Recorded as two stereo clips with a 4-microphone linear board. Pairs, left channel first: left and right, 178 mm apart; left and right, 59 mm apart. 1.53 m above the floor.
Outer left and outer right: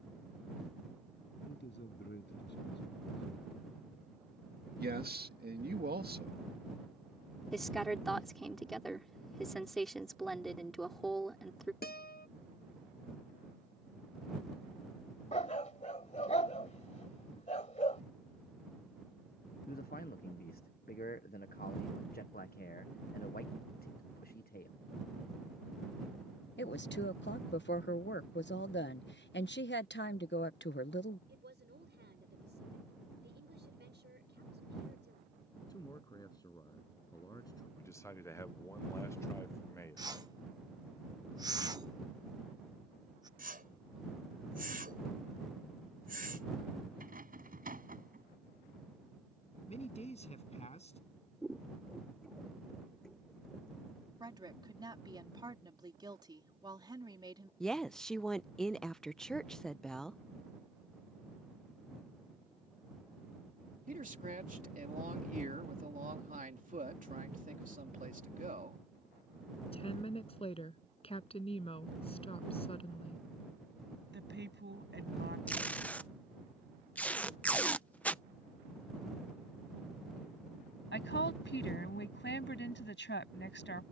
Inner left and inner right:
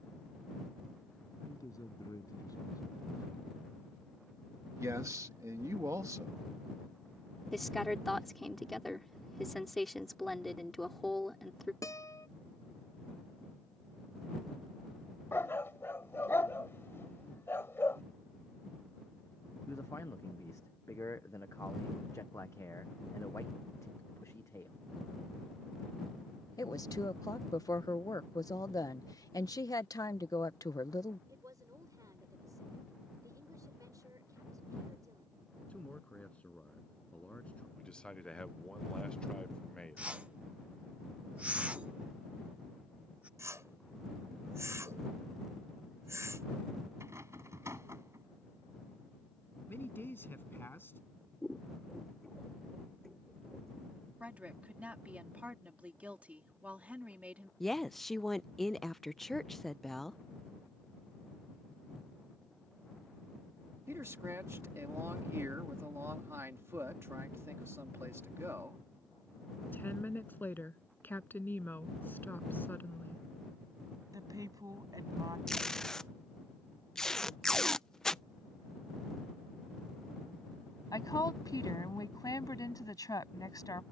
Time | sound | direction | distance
1.4 | a man speaking | 80° left | ?
4.8 | a man speaking | 60° right (ahead or behind) | ?
7.5 | a woman speaking | centre (ahead or behind) | ?
11.8 | a guitar | 60° left (ahead or behind) | ?
15.3 | a dog barking | 40° left (ahead or behind) | ?
19.7 | a man speaking | 55° left (ahead or behind) | ?
26.6 | a woman speaking | 85° left | ?
31.3 | a woman speaking | 75° right (ahead or behind) | ?
35.7 | a man speaking | 20° left (ahead or behind) | ?
37.8 | a man speaking | 15° left (ahead or behind) | ?
40.0 | a whoosh | 20° right (ahead or behind) | ?
43.4 | a whoosh | 55° right (ahead or behind) | ?
47.0 | a rattle | 50° right (ahead or behind) | ?
49.7 | a man speaking | 35° left (ahead or behind) | ?
51.4 | scissors | 5° left (ahead or behind) | ?
54.2 | a woman speaking | 25° right (ahead or behind) | ?
57.6 | a woman speaking | 5° left (ahead or behind) | ?
63.9 | a man speaking | 50° right (ahead or behind) | ?
69.7 | a woman speaking | 35° left (ahead or behind) | ?
74.1 | a woman speaking | 80° right | ?
75.5 | tape being pulled | 10° left (ahead or behind) | ?
80.9 | a woman speaking | 90° left | ?